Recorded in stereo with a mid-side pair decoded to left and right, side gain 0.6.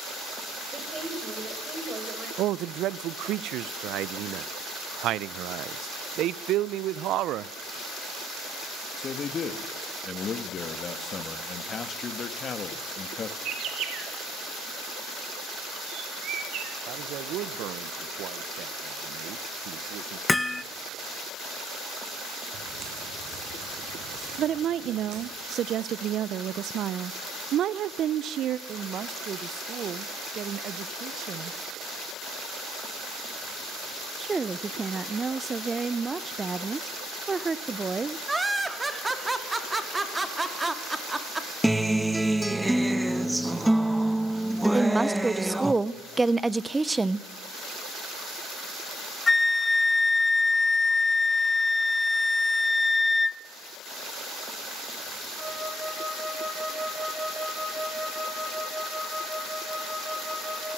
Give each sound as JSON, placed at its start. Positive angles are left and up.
{"t": 0.7, "sound": "a woman speaking", "azimuth_deg": -30, "distance_m": 7.5}
{"t": 2.4, "sound": "a man speaking", "azimuth_deg": -60, "distance_m": 0.7}
{"t": 9.0, "sound": "a man speaking", "azimuth_deg": 40, "distance_m": 1.9}
{"t": 13.4, "sound": "a bird", "azimuth_deg": -55, "distance_m": 3.5}
{"t": 16.9, "sound": "a man speaking", "azimuth_deg": -65, "distance_m": 1.2}
{"t": 20.3, "sound": "hammering", "azimuth_deg": 15, "distance_m": 1.1}
{"t": 22.5, "sound": "footsteps", "azimuth_deg": -55, "distance_m": 5.0}
{"t": 24.4, "sound": "a woman speaking", "azimuth_deg": -50, "distance_m": 0.7}
{"t": 28.7, "sound": "a woman speaking", "azimuth_deg": -45, "distance_m": 0.9}
{"t": 34.2, "sound": "a woman speaking", "azimuth_deg": -20, "distance_m": 0.6}
{"t": 38.3, "sound": "laughter", "azimuth_deg": -10, "distance_m": 2.5}
{"t": 41.6, "sound": "a guitar", "azimuth_deg": -5, "distance_m": 1.1}
{"t": 44.7, "sound": "a woman speaking", "azimuth_deg": -15, "distance_m": 0.9}
{"t": 49.3, "sound": "a flute", "azimuth_deg": 20, "distance_m": 0.6}
{"t": 55.3, "sound": "a flute", "azimuth_deg": 5, "distance_m": 7.5}